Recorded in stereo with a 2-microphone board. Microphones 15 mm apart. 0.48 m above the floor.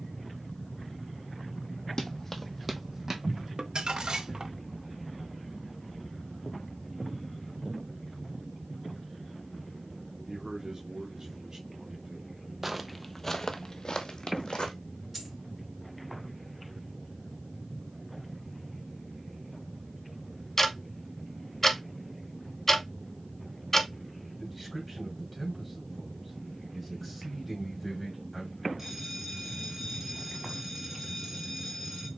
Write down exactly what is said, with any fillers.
You heard his words first, The description of the tempest that follows is exceedingly vivid and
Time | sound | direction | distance
2.0 | running footsteps | 40° left (ahead or behind) | 0.9 m
3.6 | crumpling | 65° right (ahead or behind) | 0.6 m
10.3 | a man speaking | 40° right (ahead or behind) | 0.9 m
12.6 | footsteps | 20° right (ahead or behind) | 0.6 m
15.1 | a dropped coin | 10° right (ahead or behind) | 2.5 m
20.6 | ticking | 20° left (ahead or behind) | 0.8 m
24.4 | a man speaking | 5° left (ahead or behind) | 1.8 m
28.8 | a bell | 25° right (ahead or behind) | 1.5 m